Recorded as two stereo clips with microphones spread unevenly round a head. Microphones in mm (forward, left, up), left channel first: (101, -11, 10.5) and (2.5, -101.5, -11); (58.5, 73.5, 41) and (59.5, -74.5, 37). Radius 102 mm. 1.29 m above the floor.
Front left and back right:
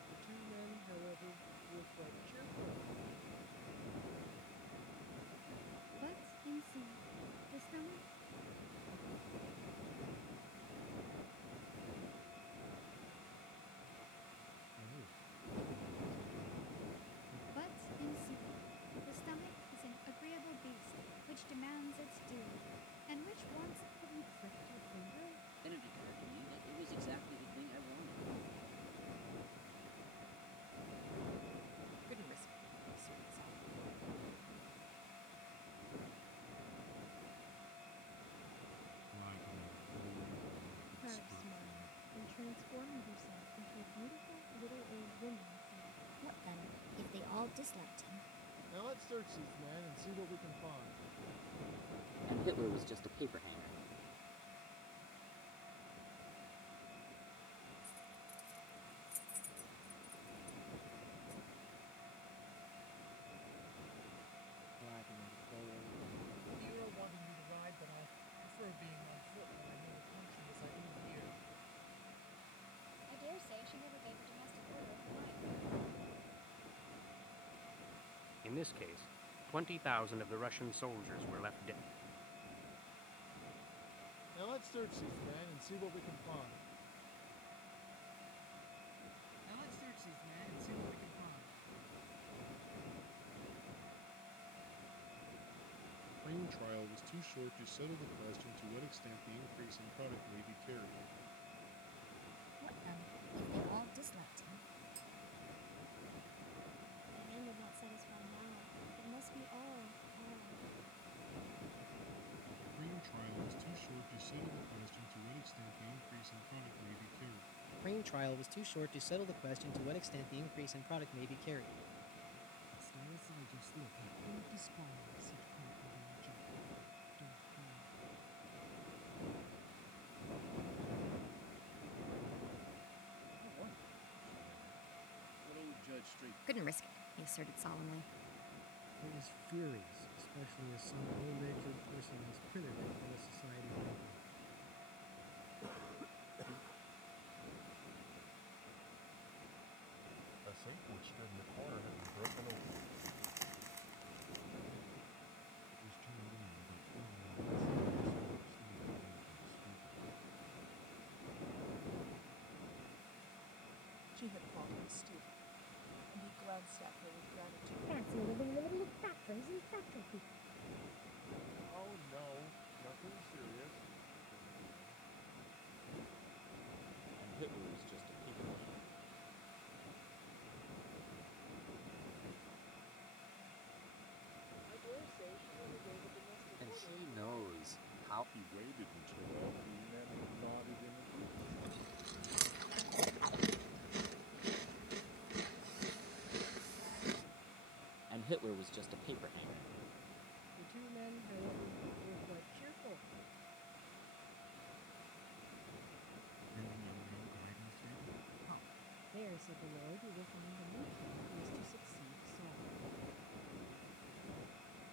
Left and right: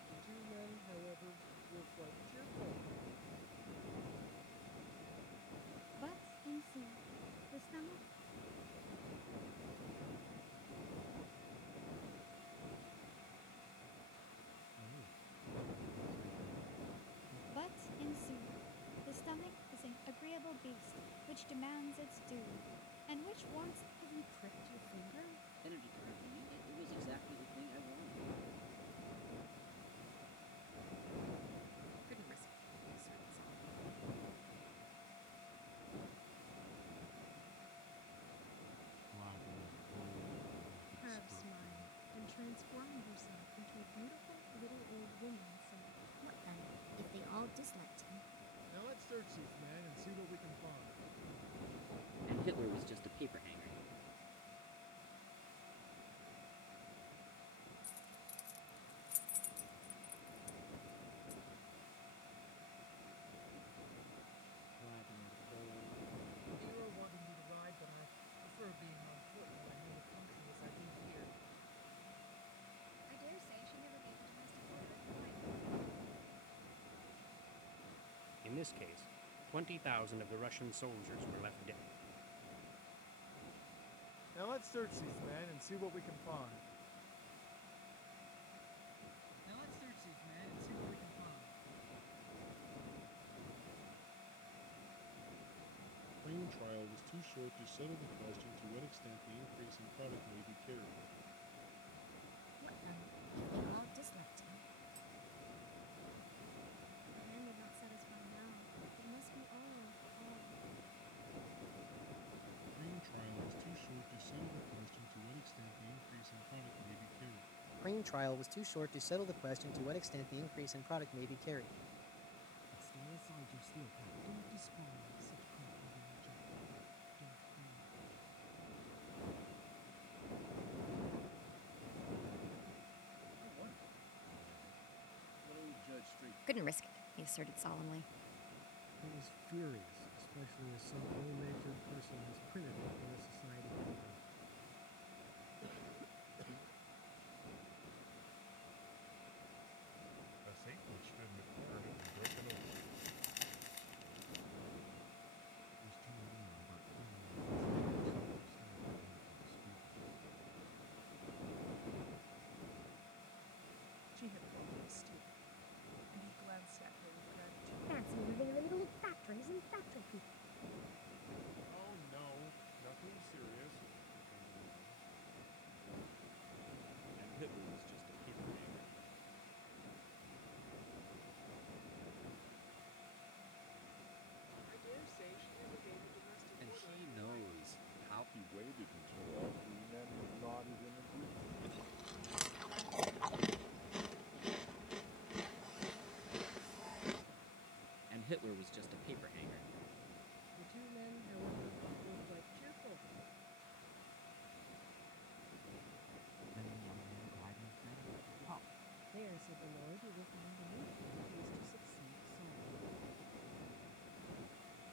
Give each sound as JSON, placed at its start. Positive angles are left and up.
{"t": 0.1, "sound": "a woman speaking", "azimuth_deg": -160}
{"t": 6.0, "sound": "a woman speaking", "azimuth_deg": 180}
{"t": 14.8, "sound": "a man speaking", "azimuth_deg": -105}
{"t": 17.5, "sound": "a woman speaking", "azimuth_deg": 50}
{"t": 24.0, "sound": "a woman speaking", "azimuth_deg": 95}
{"t": 25.6, "sound": "a man speaking", "azimuth_deg": -130}
{"t": 32.1, "sound": "a woman speaking", "azimuth_deg": -105}
{"t": 39.1, "sound": "a man speaking", "azimuth_deg": -160}
{"t": 41.0, "sound": "a woman speaking", "azimuth_deg": 105}
{"t": 46.2, "sound": "a woman speaking", "azimuth_deg": -110}
{"t": 48.7, "sound": "a man speaking", "azimuth_deg": -85}
{"t": 52.3, "sound": "a man speaking", "azimuth_deg": -75}
{"t": 57.8, "sound": "keys jangling", "azimuth_deg": 115}
{"t": 64.8, "sound": "a man speaking", "azimuth_deg": 145}
{"t": 66.5, "sound": "a woman speaking", "azimuth_deg": -125}
{"t": 73.1, "sound": "a woman speaking", "azimuth_deg": -85}
{"t": 78.4, "sound": "a man speaking", "azimuth_deg": -60}
{"t": 84.3, "sound": "a man speaking", "azimuth_deg": 30}
{"t": 89.5, "sound": "a man speaking", "azimuth_deg": -130}
{"t": 96.1, "sound": "a man speaking", "azimuth_deg": -140}
{"t": 102.6, "sound": "a woman speaking", "azimuth_deg": -125}
{"t": 105.0, "sound": "tapping", "azimuth_deg": -165}
{"t": 107.1, "sound": "a woman speaking", "azimuth_deg": -95}
{"t": 112.6, "sound": "a man speaking", "azimuth_deg": -140}
{"t": 117.7, "sound": "a man speaking", "azimuth_deg": 25}
{"t": 122.7, "sound": "a man speaking", "azimuth_deg": 180}
{"t": 124.2, "sound": "a woman speaking", "azimuth_deg": -120}
{"t": 133.4, "sound": "a man speaking", "azimuth_deg": -125}
{"t": 136.5, "sound": "a woman speaking", "azimuth_deg": 50}
{"t": 139.0, "sound": "a man speaking", "azimuth_deg": -130}
{"t": 145.6, "sound": "a cough", "azimuth_deg": -65}
{"t": 150.4, "sound": "a man speaking", "azimuth_deg": -80}
{"t": 152.0, "sound": "crumpling", "azimuth_deg": 145}
{"t": 155.7, "sound": "a man speaking", "azimuth_deg": -110}
{"t": 164.2, "sound": "a woman speaking", "azimuth_deg": -85}
{"t": 167.9, "sound": "a woman speaking", "azimuth_deg": 105}
{"t": 171.6, "sound": "a man speaking", "azimuth_deg": 135}
{"t": 177.2, "sound": "a man speaking", "azimuth_deg": -90}
{"t": 184.7, "sound": "a woman speaking", "azimuth_deg": 115}
{"t": 186.6, "sound": "a man speaking", "azimuth_deg": -75}
{"t": 188.3, "sound": "a man speaking", "azimuth_deg": -170}
{"t": 191.4, "sound": "chewing", "azimuth_deg": -175}
{"t": 198.1, "sound": "a man speaking", "azimuth_deg": -75}
{"t": 200.6, "sound": "a woman speaking", "azimuth_deg": -120}
{"t": 206.5, "sound": "a man speaking", "azimuth_deg": -170}
{"t": 209.1, "sound": "a woman speaking", "azimuth_deg": -120}